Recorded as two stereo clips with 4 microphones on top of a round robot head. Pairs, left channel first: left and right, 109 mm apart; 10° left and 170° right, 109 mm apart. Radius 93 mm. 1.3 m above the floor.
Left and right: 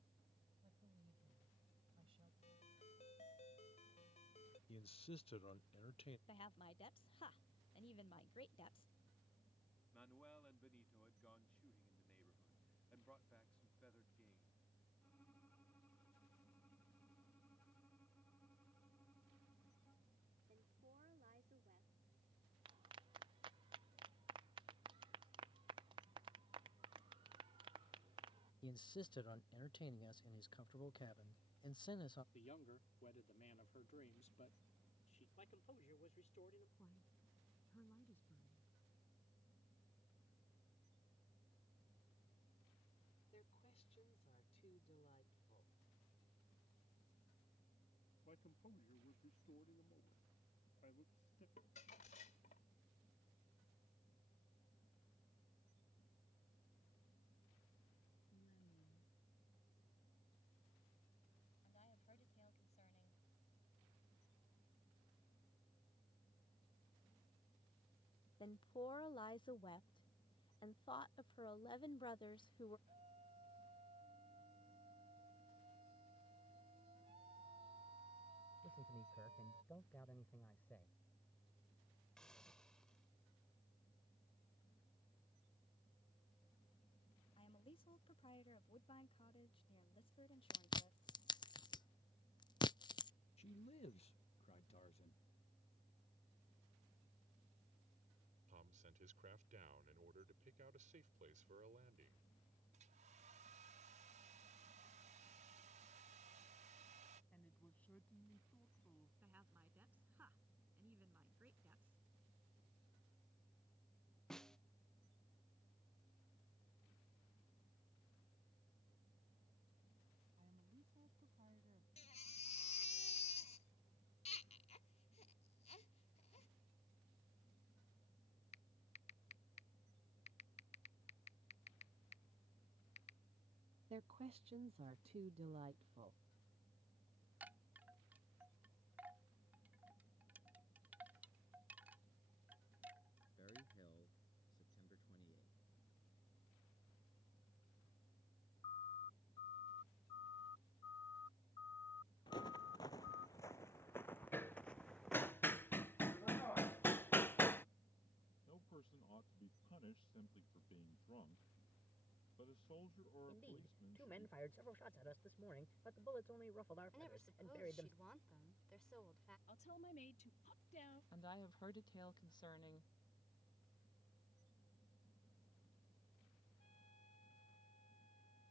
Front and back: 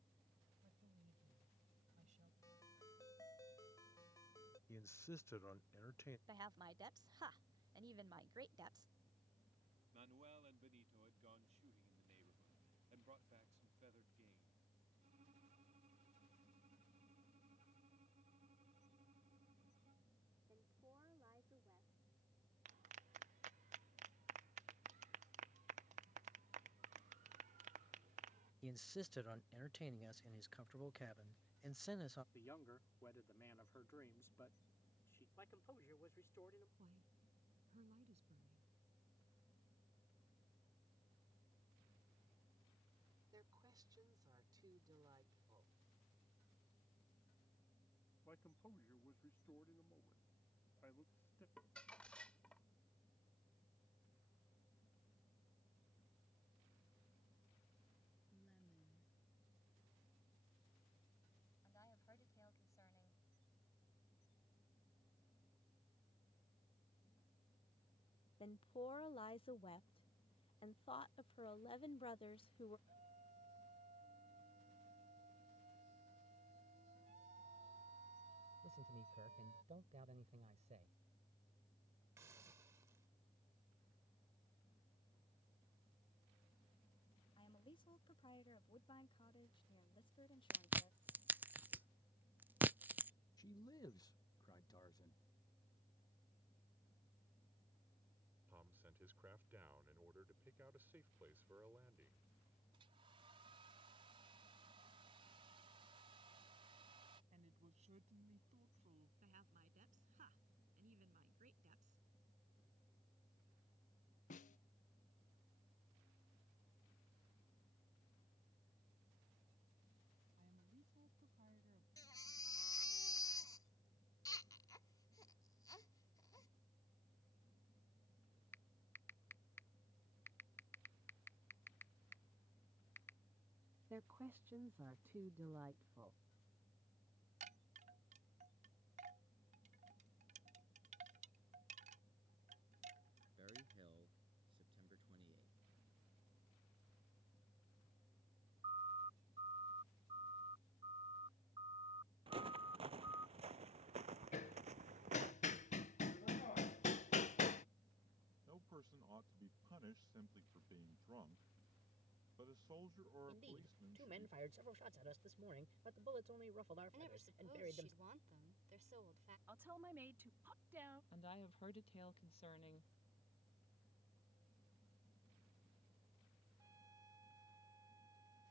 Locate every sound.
0.6 s a woman speaking: 145° right; by 2.3 s 140° right
2.4 s a ringtone: 70° left
4.7 s a man speaking: 75° left
6.3 s a woman speaking: 135° left
9.9 s a man speaking: 175° left
15.0 s a violin: 170° left
20.5 s a woman speaking: 100° right
22.6 s a clap: 145° right
28.6 s a man speaking: 100° left
32.3 s a man speaking: 80° left
35.4 s a man speaking: 80° left
36.8 s a woman speaking: 170° left
43.3 s a woman speaking: 135° left
48.2 s a man speaking: 80° left
51.6 s crumpling: 90° left
58.3 s a woman speaking: 95° left
61.6 s a woman speaking: 75° left
68.4 s a woman speaking: 45° left
72.9 s a scream: 135° right
78.6 s a man speaking: 170° left
82.2 s a hiss: 170° left
87.4 s a woman speaking: 55° left
90.5 s chewing: 120° left
93.4 s a man speaking: 65° left
98.5 s a man speaking: 90° right
102.7 s a hair dryer: 115° right
107.3 s a woman speaking: 170° left
109.2 s a woman speaking: 170° right
114.3 s a snare drum: 5° left
120.4 s a woman speaking: 135° right
122.0 s a baby crying: 70° left
128.5 s typing on a keyboard: 80° left
133.9 s a woman speaking: 100° right
137.4 s a chime: 170° right
143.4 s a man speaking: 150° left
148.6 s a siren: 155° left; by 153.3 s 125° left
152.3 s footsteps: 150° left; by 155.3 s straight behind
154.3 s hammering: 20° left
158.5 s a man speaking: 140° left
163.3 s a man speaking: 170° left
166.9 s a woman speaking: 175° left
169.5 s a woman speaking: 120° left
171.1 s a woman speaking: 40° left
176.6 s a trumpet: 130° left